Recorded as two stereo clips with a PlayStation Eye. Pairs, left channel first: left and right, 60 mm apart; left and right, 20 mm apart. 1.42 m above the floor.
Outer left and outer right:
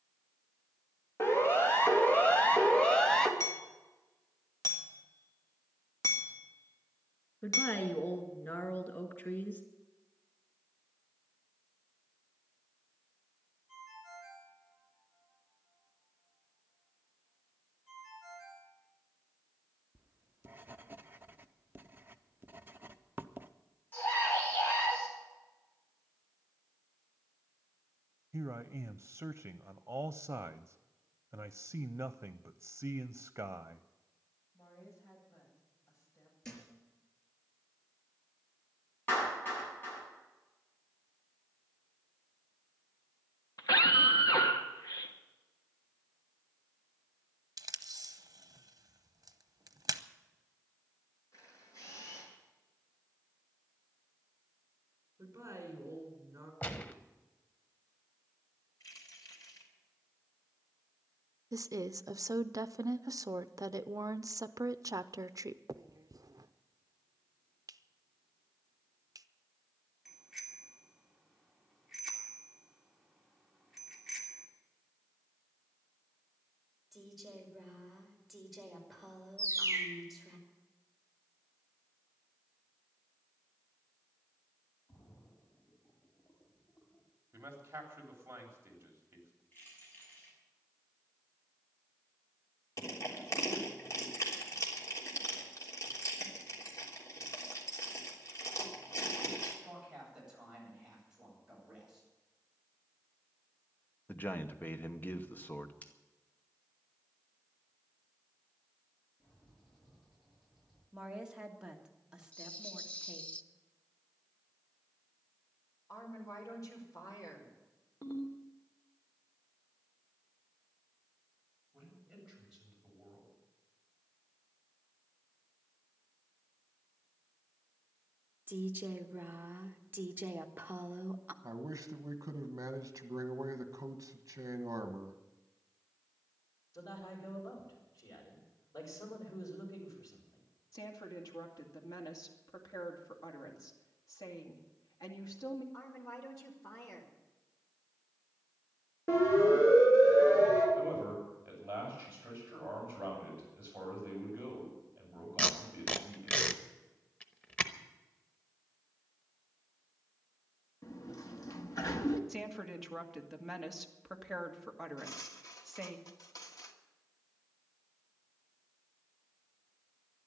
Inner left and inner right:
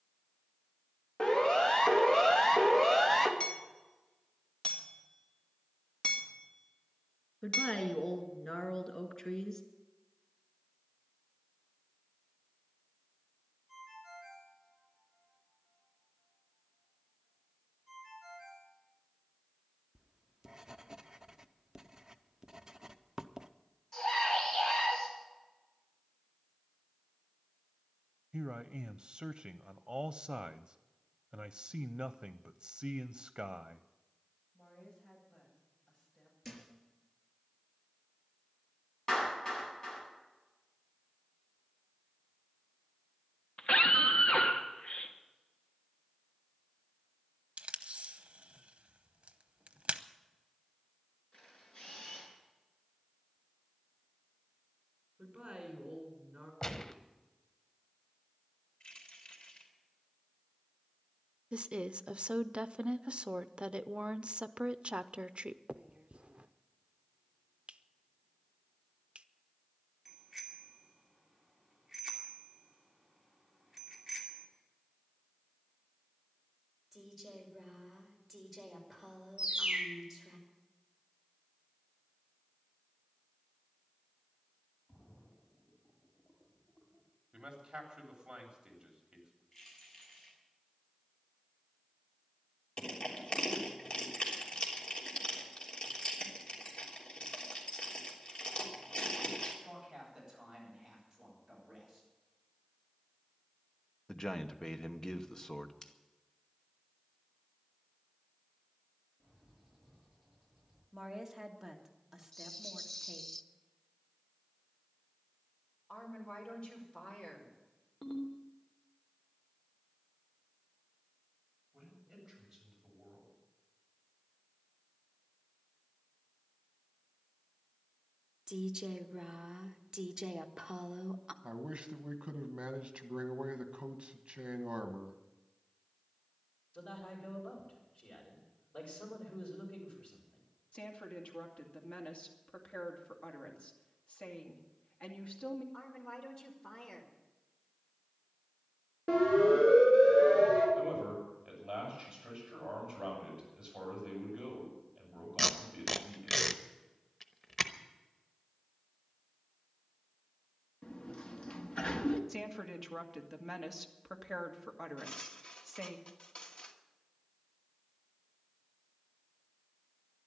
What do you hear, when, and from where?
1.2 s a siren: 45° left (ahead or behind), 3 m; by 3.3 s 10° left (ahead or behind), 1.9 m
3.4 s hammering: 60° left (ahead or behind), 2.5 m
7.4 s a woman speaking: 35° left (ahead or behind), 2 m
13.7 s a ringtone: 10° right (ahead or behind), 7.5 m
19.9 s writing: 30° right (ahead or behind), 0.6 m
23.9 s a scream: 35° left (ahead or behind), 5 m
28.3 s a man speaking: 50° right (ahead or behind), 0.5 m
34.5 s a woman speaking: 50° left (ahead or behind), 9 m
36.4 s a thud: 15° left (ahead or behind), 4.5 m
39.1 s a clap: 35° left (ahead or behind), 9 m
43.6 s a scream: 80° left, 1.6 m
47.6 s tape being pulled: 80° right, 0.8 m
51.3 s a camera shutter: 55° left (ahead or behind), 8.5 m
55.2 s a woman speaking: 45° right (ahead or behind), 4.5 m
56.6 s a gunshot: 30° left (ahead or behind), 1.1 m
58.8 s keys jangling: 80° left, 3.5 m
61.5 s a woman speaking: 65° right (ahead or behind), 0.5 m
65.7 s a finger snap: 70° right (ahead or behind), 0.5 m
70.0 s a bicycle bell: centre (ahead or behind), 2.5 m
76.9 s a woman speaking: centre (ahead or behind), 5 m
79.4 s a bird: 50° right (ahead or behind), 3 m
84.9 s a splash: 70° left (ahead or behind), 4 m
87.3 s a man speaking: 40° right (ahead or behind), 4 m
89.5 s keys jangling: 35° left (ahead or behind), 6.5 m
92.8 s crushing: 60° left (ahead or behind), 3.5 m
99.6 s a man speaking: 10° right (ahead or behind), 9 m
104.1 s a man speaking: 30° left (ahead or behind), 1.2 m
105.8 s scissors: 25° left (ahead or behind), 1.4 m
109.2 s a bird: 5° right (ahead or behind), 9.5 m
110.9 s a woman speaking: 15° right (ahead or behind), 2 m
112.3 s a rattle: 15° left (ahead or behind), 0.6 m
115.9 s a woman speaking: 65° left (ahead or behind), 5 m
118.0 s a ringtone: 45° left (ahead or behind), 3 m
121.7 s a man speaking: 10° right (ahead or behind), 7.5 m
128.5 s a woman speaking: 30° right (ahead or behind), 1.2 m
131.4 s a man speaking: 60° right (ahead or behind), 1.4 m
136.7 s a man speaking: 65° left (ahead or behind), 7 m
140.7 s a woman speaking: 85° left, 2.5 m
145.7 s a woman speaking: 60° left (ahead or behind), 2 m
149.1 s a siren: 45° left (ahead or behind), 6 m
150.8 s a man speaking: 30° right (ahead or behind), 8 m
155.4 s tape being pulled: 20° left (ahead or behind), 0.9 m
160.8 s a sliding door: 65° left (ahead or behind), 1.1 m
162.3 s a woman speaking: 5° right (ahead or behind), 1.7 m
165.0 s cutlery clinking: 65° left (ahead or behind), 1.3 m